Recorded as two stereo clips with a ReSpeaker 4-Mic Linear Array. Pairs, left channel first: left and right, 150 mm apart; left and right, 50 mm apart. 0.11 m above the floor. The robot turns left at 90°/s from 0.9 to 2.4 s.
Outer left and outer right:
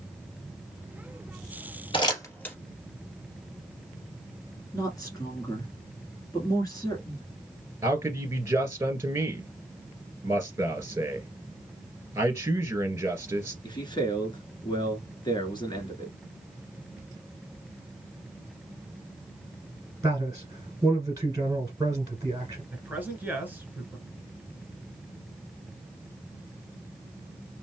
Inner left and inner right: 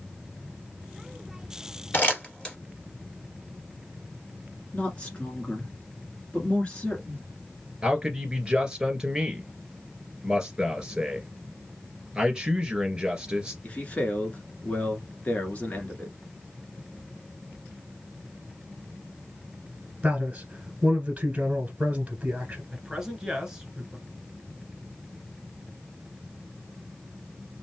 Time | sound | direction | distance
1.9 | crumpling | 35° left (ahead or behind) | 2 m
4.7 | a woman speaking | 25° left (ahead or behind) | 1.4 m
7.8 | a man speaking | 15° right (ahead or behind) | 2 m
13.6 | a man speaking | 30° left (ahead or behind) | 1.2 m
20.0 | a man speaking | 25° right (ahead or behind) | 1.4 m
22.7 | a man speaking | 10° right (ahead or behind) | 1.4 m